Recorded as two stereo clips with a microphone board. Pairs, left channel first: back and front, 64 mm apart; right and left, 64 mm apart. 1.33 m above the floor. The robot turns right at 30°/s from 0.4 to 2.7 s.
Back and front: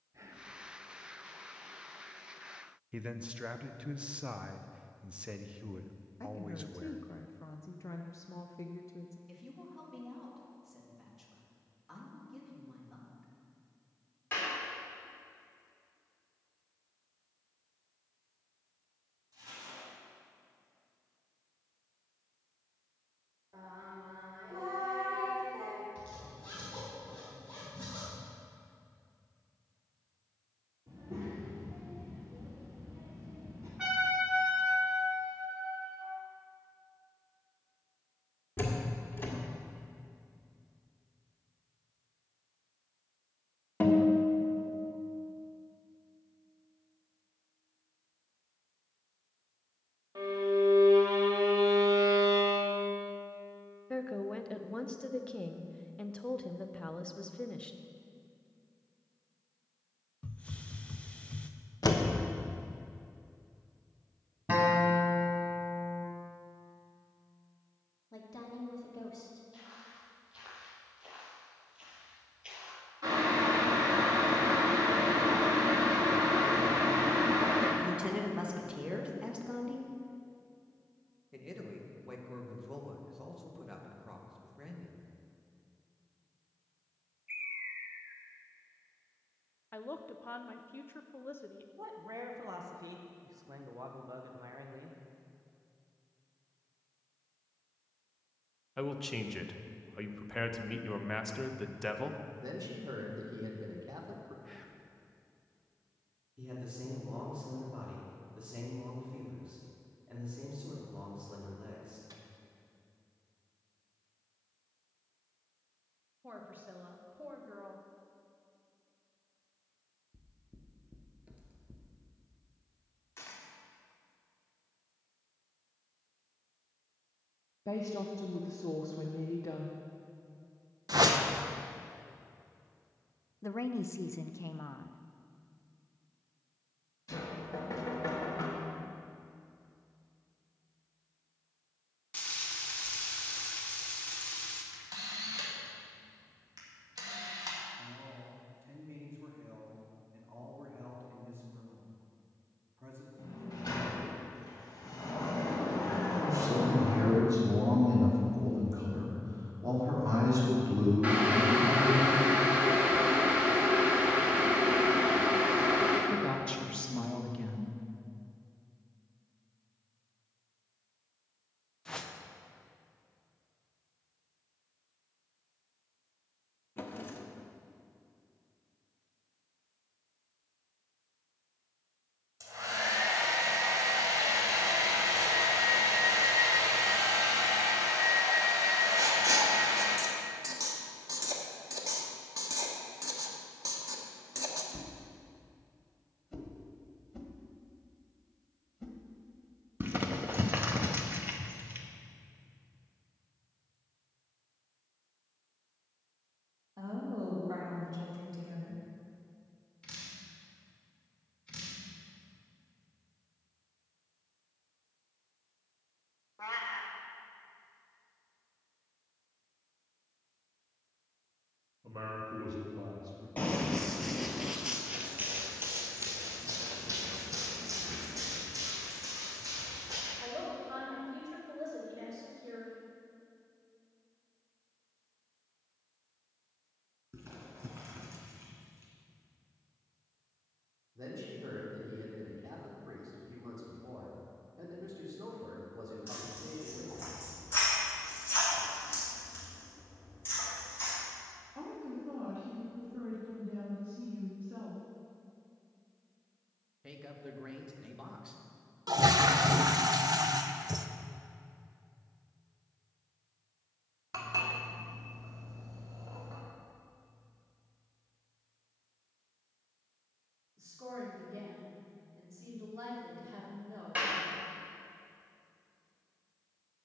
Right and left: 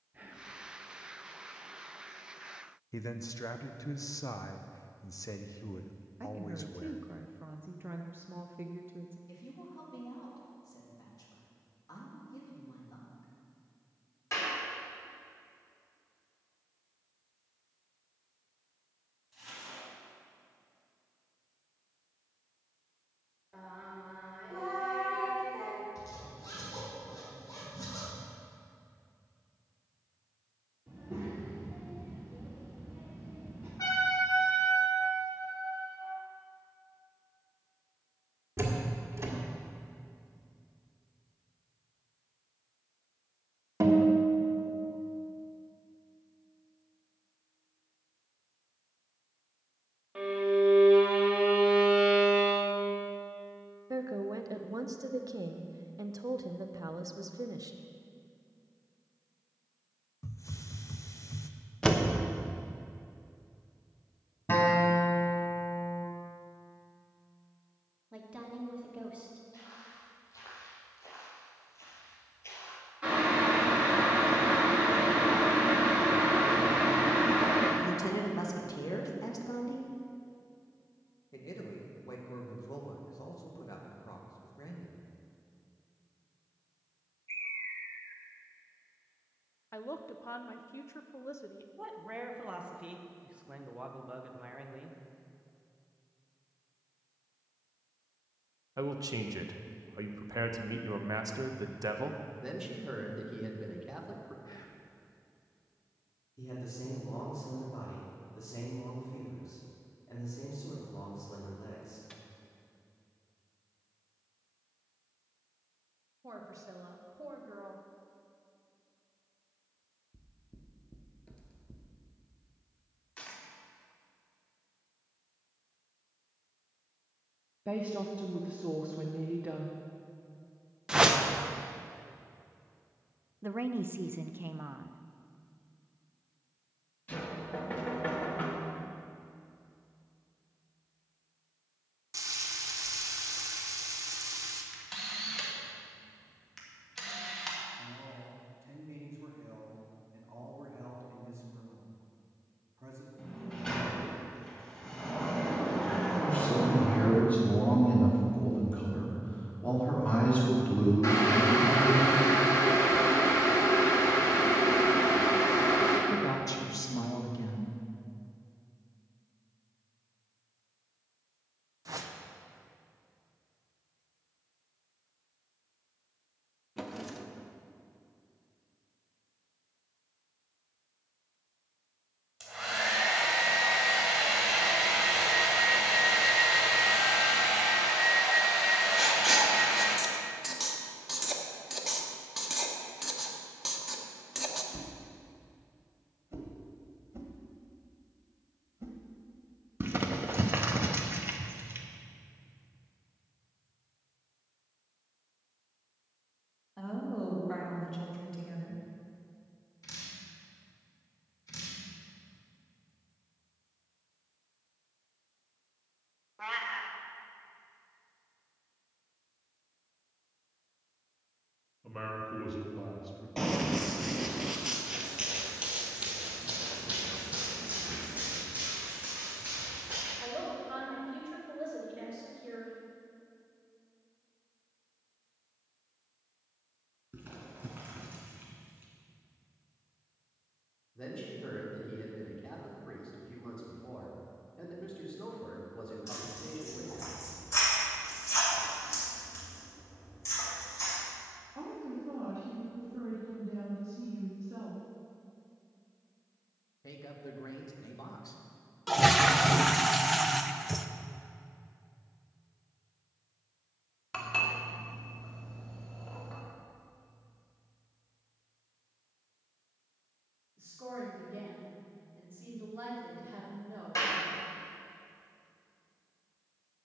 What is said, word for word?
He then strapped it to his side and said he would I can hear always it wear too, it. cried Phronsie, drawing her small figure to its If you will help me out, said the bachelor, I will give you my luck. Ferko went at once to the king and told him the palace was finished. Like dining with a ghost. Lieutenant of Musketeers? asked Gandhi. In Italy, white gorgonzola is also put out in crocks with brandy. I looked upon my future felicity. What rare philosophy! exclaimed the Wogglebug admiringly. I will change it. Are you prepared to meet your master, the devil? Then she heard that he had been a Catholic pr- He had the same long, slender body, the same moral feelings, and the same sort of long, slender legs. Poor Priscilla, poor girl. Baste often with the sauce when nearly done. The rainy season came on. In all, ten meetings were held, and all were held in this room. President Her silken hair was long and of a golden color, while her eyes were blue. The bachelor smiled again. Oh, cried all the children together. America was at last recovered. I looked upon my future felicity as secured. Then she heard that he had been a Catholic priest a few months before, and that Mister Snowford was invited to stay with him. I rather thought he would prefer to come down and see you himself. Take up the grains in a box. The scoring began, and seemed likely to have no end.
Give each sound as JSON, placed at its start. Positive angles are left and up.
{"t": 0.1, "sound": "whispering", "azimuth_deg": 30, "distance_m": 1.0}
{"t": 2.9, "sound": "a man speaking", "azimuth_deg": -70, "distance_m": 0.7}
{"t": 6.2, "sound": "a woman speaking", "azimuth_deg": 145, "distance_m": 0.6}
{"t": 9.3, "sound": "a woman speaking", "azimuth_deg": -85, "distance_m": 2.5}
{"t": 14.3, "sound": "a clap", "azimuth_deg": -125, "distance_m": 3.5}
{"t": 19.3, "sound": "crumpling", "azimuth_deg": 5, "distance_m": 5.0}
{"t": 23.5, "sound": "singing", "azimuth_deg": 5, "distance_m": 2.5}
{"t": 25.9, "sound": "a zipper", "azimuth_deg": -110, "distance_m": 4.0}
{"t": 30.9, "sound": "a child speaking", "azimuth_deg": 25, "distance_m": 2.5}
{"t": 33.8, "sound": "a trumpet", "azimuth_deg": -80, "distance_m": 4.5}
{"t": 38.6, "sound": "a door slam", "azimuth_deg": 125, "distance_m": 1.6}
{"t": 43.8, "sound": "a guitar", "azimuth_deg": 120, "distance_m": 1.6}
{"t": 50.1, "sound": "a violin", "azimuth_deg": 15, "distance_m": 1.1}
{"t": 53.9, "sound": "a woman speaking", "azimuth_deg": 105, "distance_m": 0.7}
{"t": 60.2, "sound": "a hiss", "azimuth_deg": -110, "distance_m": 0.6}
{"t": 61.8, "sound": "a door slam", "azimuth_deg": -170, "distance_m": 1.0}
{"t": 64.5, "sound": "a guitar", "azimuth_deg": -55, "distance_m": 1.8}
{"t": 68.1, "sound": "a woman speaking", "azimuth_deg": 160, "distance_m": 1.4}
{"t": 69.5, "sound": "footsteps", "azimuth_deg": -70, "distance_m": 3.5}
{"t": 73.0, "sound": "boiling", "azimuth_deg": 20, "distance_m": 3.0}
{"t": 77.8, "sound": "a woman speaking", "azimuth_deg": -70, "distance_m": 1.3}
{"t": 81.3, "sound": "a man speaking", "azimuth_deg": -80, "distance_m": 1.5}
{"t": 87.3, "sound": "a bird", "azimuth_deg": -65, "distance_m": 1.5}
{"t": 89.7, "sound": "a woman speaking", "azimuth_deg": -125, "distance_m": 0.6}
{"t": 91.8, "sound": "a man speaking", "azimuth_deg": 20, "distance_m": 1.1}
{"t": 98.8, "sound": "a man speaking", "azimuth_deg": 95, "distance_m": 0.8}
{"t": 102.4, "sound": "a man speaking", "azimuth_deg": 10, "distance_m": 1.4}
{"t": 104.4, "sound": "whispering", "azimuth_deg": -90, "distance_m": 1.3}
{"t": 106.4, "sound": "a man speaking", "azimuth_deg": -70, "distance_m": 3.5}
{"t": 112.1, "sound": "a microwave", "azimuth_deg": -15, "distance_m": 1.0}
{"t": 116.2, "sound": "a woman speaking", "azimuth_deg": 60, "distance_m": 1.2}
{"t": 120.1, "sound": "footsteps", "azimuth_deg": -75, "distance_m": 1.7}
{"t": 123.2, "sound": "a dropped coin", "azimuth_deg": -155, "distance_m": 1.2}
{"t": 127.7, "sound": "a woman speaking", "azimuth_deg": 160, "distance_m": 0.9}
{"t": 130.9, "sound": "a whoosh", "azimuth_deg": 10, "distance_m": 0.8}
{"t": 133.4, "sound": "a woman speaking", "azimuth_deg": 140, "distance_m": 0.5}
{"t": 137.1, "sound": "knocking", "azimuth_deg": -150, "distance_m": 1.3}
{"t": 142.1, "sound": "frying", "azimuth_deg": 115, "distance_m": 1.0}
{"t": 144.7, "sound": "a camera shutter", "azimuth_deg": -5, "distance_m": 2.0}
{"t": 147.8, "sound": "a man speaking", "azimuth_deg": 50, "distance_m": 2.5}
{"t": 153.2, "sound": "a sliding door", "azimuth_deg": -165, "distance_m": 2.5}
{"t": 156.2, "sound": "a man speaking", "azimuth_deg": -25, "distance_m": 2.5}
{"t": 161.0, "sound": "boiling", "azimuth_deg": -65, "distance_m": 1.6}
{"t": 166.1, "sound": "a woman speaking", "azimuth_deg": -105, "distance_m": 1.3}
{"t": 171.8, "sound": "a whoosh", "azimuth_deg": 100, "distance_m": 0.8}
{"t": 176.8, "sound": "a drawer", "azimuth_deg": 175, "distance_m": 0.7}
{"t": 182.4, "sound": "a hair dryer", "azimuth_deg": 5, "distance_m": 2.0}
{"t": 189.0, "sound": "writing", "azimuth_deg": 5, "distance_m": 1.1}
{"t": 194.7, "sound": "a whoosh", "azimuth_deg": 100, "distance_m": 1.5}
{"t": 199.8, "sound": "crumpling", "azimuth_deg": 50, "distance_m": 0.9}
{"t": 206.8, "sound": "a woman speaking", "azimuth_deg": -10, "distance_m": 2.0}
{"t": 209.8, "sound": "dripping", "azimuth_deg": -105, "distance_m": 2.5}
{"t": 216.4, "sound": "a cat meowing", "azimuth_deg": 175, "distance_m": 1.1}
{"t": 221.8, "sound": "a man speaking", "azimuth_deg": -5, "distance_m": 2.0}
{"t": 223.4, "sound": "running footsteps", "azimuth_deg": -165, "distance_m": 1.4}
{"t": 230.2, "sound": "a woman speaking", "azimuth_deg": 25, "distance_m": 4.5}
{"t": 237.1, "sound": "crumpling", "azimuth_deg": 35, "distance_m": 2.5}
{"t": 240.9, "sound": "a man speaking", "azimuth_deg": -15, "distance_m": 3.0}
{"t": 246.1, "sound": "tearing paper", "azimuth_deg": -125, "distance_m": 4.5}
{"t": 251.6, "sound": "a woman speaking", "azimuth_deg": 55, "distance_m": 1.9}
{"t": 256.8, "sound": "a man speaking", "azimuth_deg": -75, "distance_m": 1.4}
{"t": 258.9, "sound": "a toilet flushing", "azimuth_deg": 0, "distance_m": 0.6}
{"t": 264.1, "sound": "dishes clattering", "azimuth_deg": -15, "distance_m": 1.8}
{"t": 270.6, "sound": "a woman speaking", "azimuth_deg": 35, "distance_m": 3.0}
{"t": 273.9, "sound": "a clap", "azimuth_deg": -65, "distance_m": 4.0}